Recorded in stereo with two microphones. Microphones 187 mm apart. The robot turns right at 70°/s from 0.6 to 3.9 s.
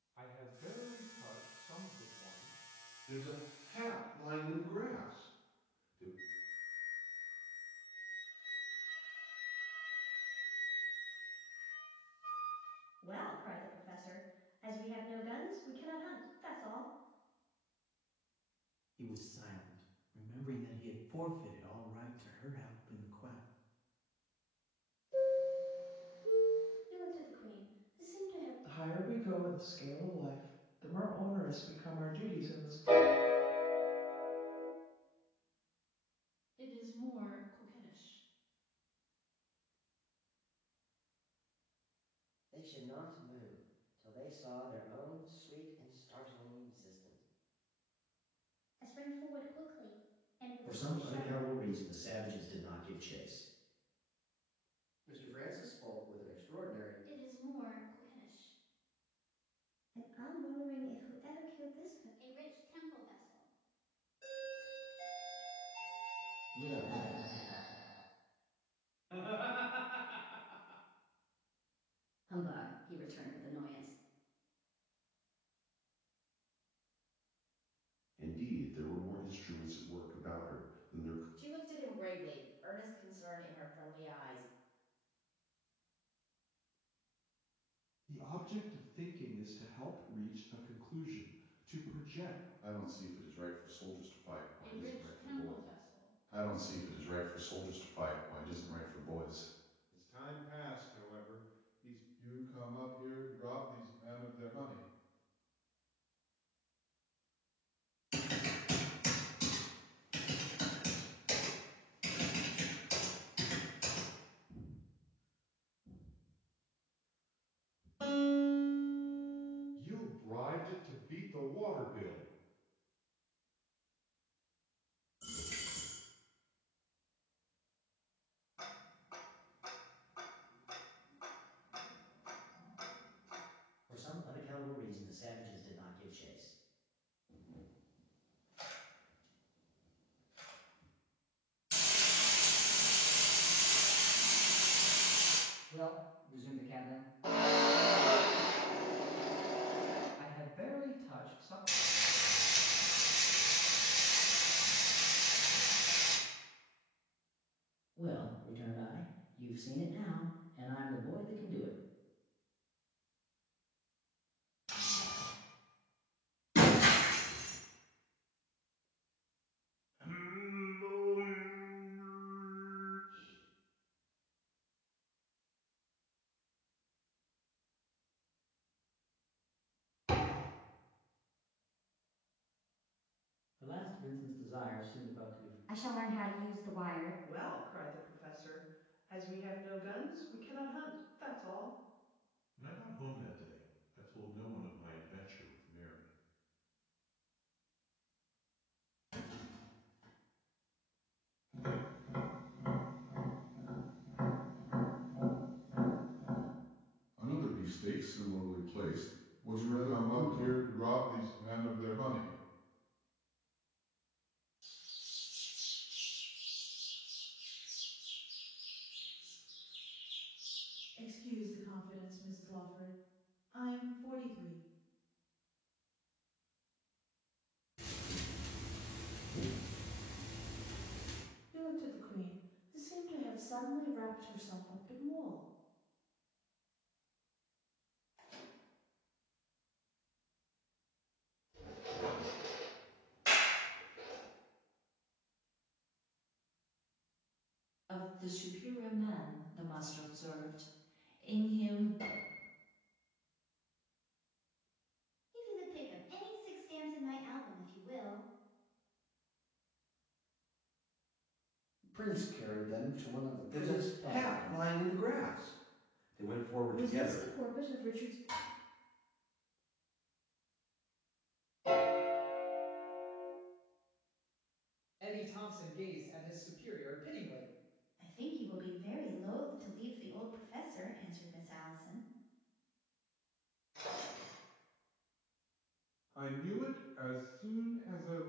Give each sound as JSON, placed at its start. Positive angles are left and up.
{"t": 0.2, "sound": "a man speaking", "azimuth_deg": -55, "distance_m": 1.4}
{"t": 3.1, "sound": "a man speaking", "side_deg": 20, "distance_m": 1.1}
{"t": 6.2, "sound": "a flute", "side_deg": 5, "distance_m": 1.2}
{"t": 13.0, "sound": "a woman speaking", "side_deg": 5, "distance_m": 1.0}
{"t": 19.0, "sound": "a man speaking", "side_deg": -15, "distance_m": 1.0}
{"t": 25.1, "sound": "a chime", "side_deg": 40, "distance_m": 0.7}
{"t": 26.9, "sound": "a woman speaking", "side_deg": 25, "distance_m": 1.3}
{"t": 28.6, "sound": "a woman speaking", "side_deg": 20, "distance_m": 0.9}
{"t": 32.9, "sound": "a piano", "side_deg": -10, "distance_m": 1.0}
{"t": 36.6, "sound": "a woman speaking", "side_deg": 25, "distance_m": 1.0}
{"t": 42.5, "sound": "a man speaking", "side_deg": -25, "distance_m": 1.2}
{"t": 48.8, "sound": "a woman speaking", "side_deg": 10, "distance_m": 0.9}
{"t": 50.6, "sound": "a man speaking", "side_deg": -10, "distance_m": 1.6}
{"t": 55.1, "sound": "a man speaking", "side_deg": 0, "distance_m": 1.2}
{"t": 57.0, "sound": "a woman speaking", "side_deg": 45, "distance_m": 1.2}
{"t": 60.0, "sound": "a woman speaking", "side_deg": -5, "distance_m": 1.7}
{"t": 62.2, "sound": "a woman speaking", "side_deg": -10, "distance_m": 1.3}
{"t": 64.2, "sound": "a doorbell", "side_deg": 20, "distance_m": 2.0}
{"t": 69.1, "sound": "laughter", "side_deg": 5, "distance_m": 1.1}
{"t": 72.3, "sound": "a woman speaking", "side_deg": 5, "distance_m": 1.8}
{"t": 78.2, "sound": "a man speaking", "side_deg": 15, "distance_m": 0.9}
{"t": 81.4, "sound": "a woman speaking", "side_deg": -30, "distance_m": 1.4}
{"t": 88.1, "sound": "a man speaking", "side_deg": -30, "distance_m": 1.4}
{"t": 92.6, "sound": "a man speaking", "side_deg": -20, "distance_m": 0.9}
{"t": 94.6, "sound": "a woman speaking", "side_deg": 20, "distance_m": 1.1}
{"t": 96.3, "sound": "a man speaking", "side_deg": -20, "distance_m": 1.4}
{"t": 99.9, "sound": "a man speaking", "side_deg": -5, "distance_m": 1.9}
{"t": 102.2, "sound": "a man speaking", "side_deg": -30, "distance_m": 1.0}
{"t": 108.1, "sound": "typing on a keyboard", "side_deg": 45, "distance_m": 0.9}
{"t": 114.5, "sound": "breathing", "side_deg": -40, "distance_m": 1.0}
{"t": 118.0, "sound": "a guitar", "side_deg": -5, "distance_m": 1.2}
{"t": 119.8, "sound": "a man speaking", "side_deg": 35, "distance_m": 1.2}
{"t": 125.2, "sound": "a dropped coin", "side_deg": 35, "distance_m": 0.8}
{"t": 128.6, "sound": "ticking", "side_deg": 20, "distance_m": 0.5}
{"t": 133.9, "sound": "a man speaking", "side_deg": -10, "distance_m": 1.1}
{"t": 137.3, "sound": "a camera shutter", "side_deg": 25, "distance_m": 0.5}
{"t": 141.7, "sound": "frying", "side_deg": -70, "distance_m": 1.1}
{"t": 145.7, "sound": "a man speaking", "side_deg": 30, "distance_m": 1.8}
{"t": 147.2, "sound": "a drill", "side_deg": 25, "distance_m": 0.7}
{"t": 150.2, "sound": "a man speaking", "side_deg": 0, "distance_m": 1.9}
{"t": 151.7, "sound": "frying", "side_deg": 0, "distance_m": 1.1}
{"t": 158.0, "sound": "a man speaking", "side_deg": 15, "distance_m": 1.4}
{"t": 164.7, "sound": "a camera shutter", "side_deg": -40, "distance_m": 0.5}
{"t": 166.6, "sound": "breaking glass", "side_deg": 60, "distance_m": 0.6}
{"t": 170.0, "sound": "singing", "side_deg": -20, "distance_m": 0.6}
{"t": 173.1, "sound": "whispering", "side_deg": 20, "distance_m": 1.0}
{"t": 180.1, "sound": "a thud", "side_deg": -55, "distance_m": 1.2}
{"t": 183.6, "sound": "a man speaking", "side_deg": -35, "distance_m": 1.7}
{"t": 185.7, "sound": "a woman speaking", "side_deg": 0, "distance_m": 1.6}
{"t": 187.2, "sound": "a woman speaking", "side_deg": 5, "distance_m": 1.3}
{"t": 192.6, "sound": "a man speaking", "side_deg": 35, "distance_m": 1.7}
{"t": 199.1, "sound": "a clunk", "side_deg": 35, "distance_m": 1.3}
{"t": 201.5, "sound": "tapping", "side_deg": -5, "distance_m": 1.4}
{"t": 207.2, "sound": "a man speaking", "side_deg": -30, "distance_m": 1.3}
{"t": 209.5, "sound": "a man speaking", "side_deg": -45, "distance_m": 1.4}
{"t": 214.6, "sound": "a bird", "side_deg": -40, "distance_m": 0.8}
{"t": 221.0, "sound": "a woman speaking", "side_deg": 20, "distance_m": 1.4}
{"t": 227.8, "sound": "a thud", "side_deg": 60, "distance_m": 1.0}
{"t": 231.5, "sound": "a woman speaking", "side_deg": 20, "distance_m": 1.1}
{"t": 238.2, "sound": "a microwave", "side_deg": -25, "distance_m": 1.1}
{"t": 241.5, "sound": "a squeak", "side_deg": -75, "distance_m": 0.9}
{"t": 243.3, "sound": "a clap", "side_deg": -20, "distance_m": 0.8}
{"t": 247.9, "sound": "a woman speaking", "side_deg": 0, "distance_m": 1.0}
{"t": 252.0, "sound": "a piano", "side_deg": 30, "distance_m": 0.8}
{"t": 255.3, "sound": "a woman speaking", "side_deg": 0, "distance_m": 1.1}
{"t": 261.8, "sound": "a man speaking", "side_deg": 15, "distance_m": 1.3}
{"t": 263.5, "sound": "a man speaking", "side_deg": 15, "distance_m": 0.9}
{"t": 266.7, "sound": "a woman speaking", "side_deg": -40, "distance_m": 1.8}
{"t": 268.3, "sound": "dishes clattering", "side_deg": -30, "distance_m": 1.2}
{"t": 271.6, "sound": "a piano", "side_deg": 35, "distance_m": 0.5}
{"t": 275.0, "sound": "a woman speaking", "side_deg": -30, "distance_m": 1.7}
{"t": 278.0, "sound": "a woman speaking", "side_deg": 5, "distance_m": 1.3}
{"t": 283.8, "sound": "a drawer", "side_deg": 75, "distance_m": 0.8}
{"t": 286.1, "sound": "a man speaking", "side_deg": -20, "distance_m": 0.9}